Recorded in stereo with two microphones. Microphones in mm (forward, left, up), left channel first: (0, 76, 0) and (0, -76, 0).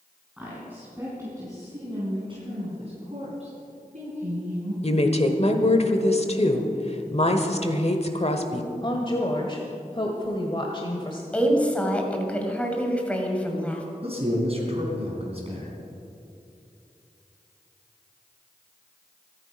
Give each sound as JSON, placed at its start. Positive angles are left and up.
{"t": 0.4, "sound": "a woman speaking", "side_deg": -10, "distance_m": 3.5}
{"t": 4.8, "sound": "a woman speaking", "side_deg": 45, "distance_m": 1.2}
{"t": 8.8, "sound": "a woman speaking", "side_deg": 35, "distance_m": 1.3}
{"t": 11.3, "sound": "a woman speaking", "side_deg": 10, "distance_m": 2.5}
{"t": 14.0, "sound": "a man speaking", "side_deg": -40, "distance_m": 3.5}